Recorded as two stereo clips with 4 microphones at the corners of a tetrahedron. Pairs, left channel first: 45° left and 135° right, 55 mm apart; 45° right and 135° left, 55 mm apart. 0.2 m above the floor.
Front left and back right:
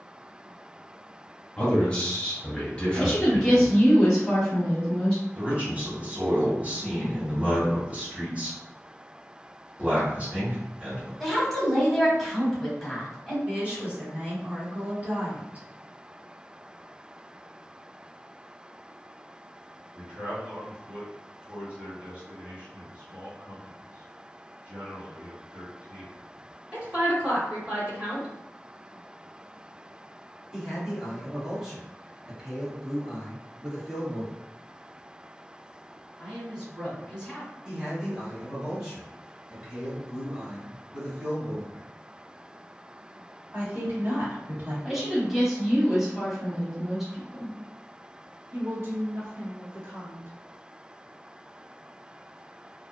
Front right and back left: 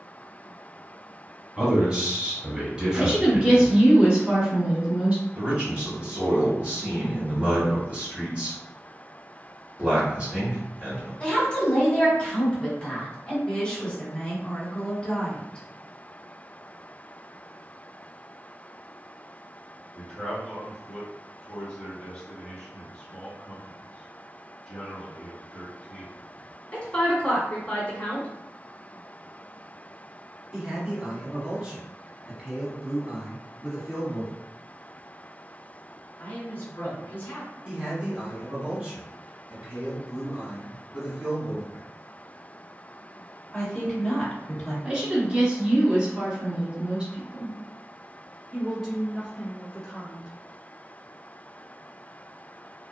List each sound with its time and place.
1.6 s a man speaking: 85° left, 1.8 m
3.0 s a woman speaking: 115° left, 1.1 m
5.3 s a man speaking: straight behind, 1.8 m
11.2 s a woman speaking: 35° right, 1.2 m
13.5 s a woman speaking: 100° right, 1.6 m
19.9 s a man speaking: 105° right, 1.6 m
26.7 s a woman speaking: 90° right, 1.6 m
30.5 s a man speaking: 160° left, 1.2 m
36.2 s a man speaking: 65° right, 2.0 m
37.6 s a man speaking: 160° left, 1.7 m
43.5 s a woman speaking: 135° right, 1.9 m
44.8 s a woman speaking: 140° left, 1.1 m
48.5 s a woman speaking: 140° right, 1.6 m